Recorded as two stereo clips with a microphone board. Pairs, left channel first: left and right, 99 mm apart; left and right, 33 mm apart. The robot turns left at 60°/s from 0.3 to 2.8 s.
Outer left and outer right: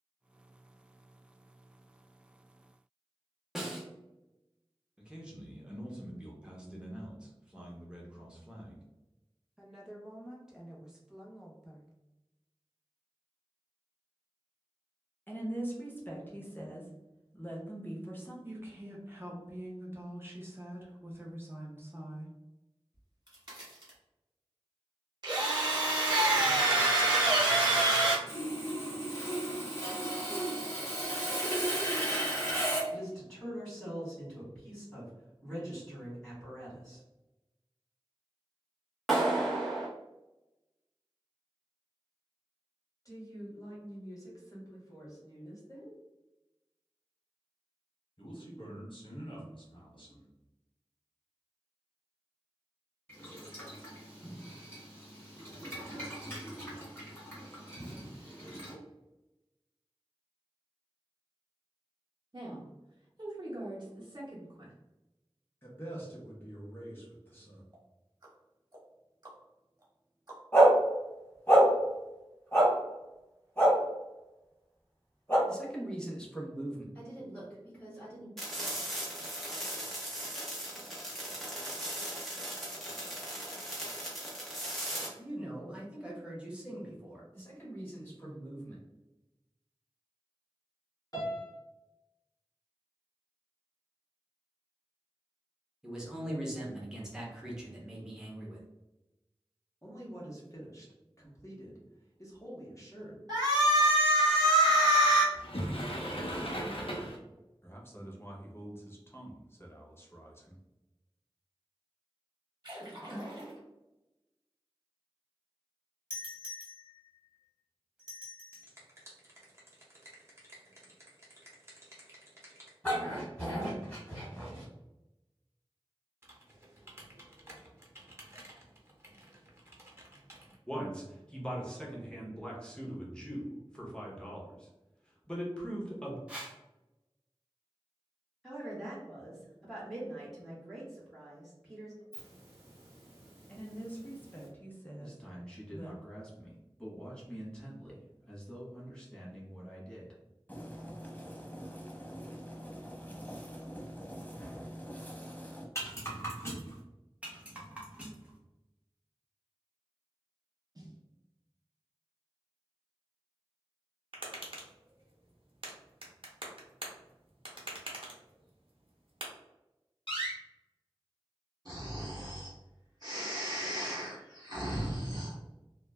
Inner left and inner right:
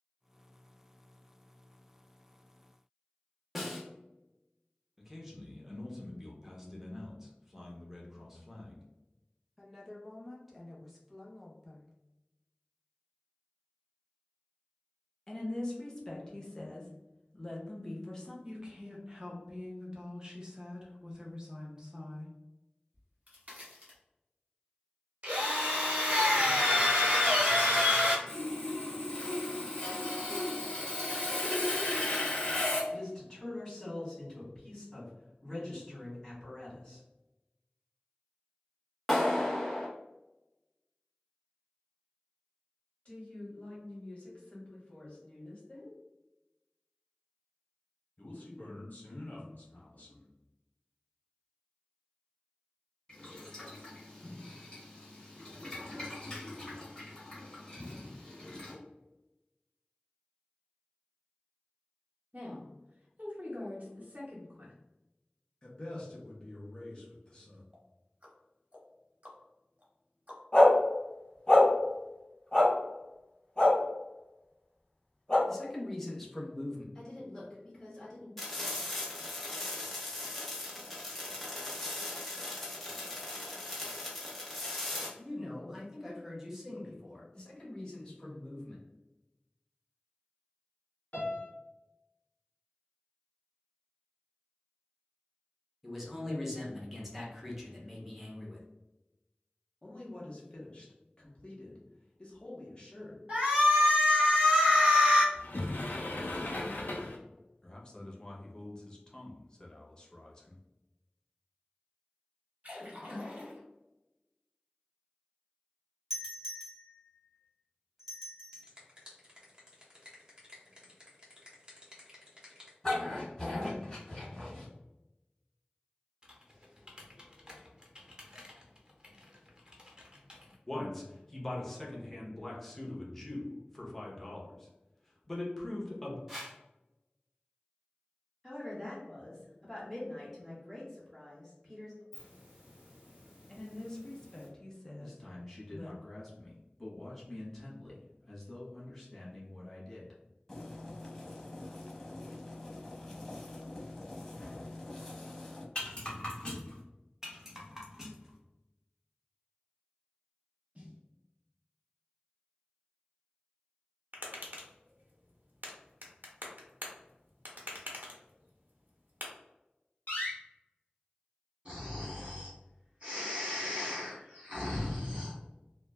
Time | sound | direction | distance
3.5 | a snare drum | 5° right (ahead or behind) | 0.6 m
5.0 | a man speaking | 10° right (ahead or behind) | 0.6 m
9.6 | a woman speaking | 5° right (ahead or behind) | 0.6 m
15.3 | a woman speaking | 20° left (ahead or behind) | 0.6 m
18.4 | a woman speaking | 25° right (ahead or behind) | 0.5 m
22.9 | a crack | 50° right (ahead or behind) | 1.4 m
25.2 | a drill | 45° right (ahead or behind) | 0.8 m
28.3 | sawing | 25° left (ahead or behind) | 1.4 m
32.9 | a man speaking | 5° left (ahead or behind) | 1.5 m
39.1 | a clap | centre (ahead or behind) | 0.7 m
43.0 | a woman speaking | 35° left (ahead or behind) | 1.0 m
48.2 | a man speaking | 60° left (ahead or behind) | 1.1 m
53.1 | boiling | 20° left (ahead or behind) | 1.6 m
57.8 | an explosion | 50° right (ahead or behind) | 0.9 m
62.3 | a woman speaking | 50° right (ahead or behind) | 0.7 m
65.6 | a man speaking | 25° left (ahead or behind) | 0.7 m
67.7 | ticking | 40° right (ahead or behind) | 0.9 m
70.5 | a dog barking | 20° left (ahead or behind) | 1.4 m
75.5 | a man speaking | 5° left (ahead or behind) | 0.7 m
77.0 | a woman speaking | 15° left (ahead or behind) | 1.6 m
78.4 | frying | 5° left (ahead or behind) | 0.9 m
85.2 | a man speaking | 10° right (ahead or behind) | 0.8 m
87.3 | a man speaking | 20° left (ahead or behind) | 1.3 m
91.1 | a piano | 40° left (ahead or behind) | 1.0 m
95.8 | a man speaking | 5° right (ahead or behind) | 0.7 m
99.8 | a man speaking | 30° left (ahead or behind) | 0.9 m
103.3 | a shout | 40° right (ahead or behind) | 1.5 m
105.3 | a sliding door | 70° left (ahead or behind) | 0.5 m
107.6 | a man speaking | 25° left (ahead or behind) | 0.6 m
112.6 | a splash | 45° right (ahead or behind) | 1.4 m
116.1 | a doorbell | 10° right (ahead or behind) | 1.2 m
118.5 | a finger snap | 25° right (ahead or behind) | 0.8 m
122.8 | a dog barking | 15° left (ahead or behind) | 1.4 m
126.2 | typing on a keyboard | 25° right (ahead or behind) | 0.5 m
130.7 | a man speaking | 10° left (ahead or behind) | 0.6 m
136.3 | a whoosh | 10° right (ahead or behind) | 0.7 m
138.4 | a woman speaking | centre (ahead or behind) | 1.4 m
142.1 | a hiss | 35° right (ahead or behind) | 1.1 m
143.5 | a woman speaking | 20° left (ahead or behind) | 0.7 m
145.0 | a man speaking | 10° left (ahead or behind) | 0.9 m
150.5 | boiling | 15° left (ahead or behind) | 0.6 m
155.8 | a rattle | 30° left (ahead or behind) | 0.9 m
157.2 | a rattle | 15° right (ahead or behind) | 0.7 m
160.8 | a snare drum | 40° right (ahead or behind) | 0.5 m
164.1 | tapping | 60° right (ahead or behind) | 0.7 m
170.1 | a door slam | 65° left (ahead or behind) | 1.1 m
171.7 | snoring | 40° right (ahead or behind) | 1.4 m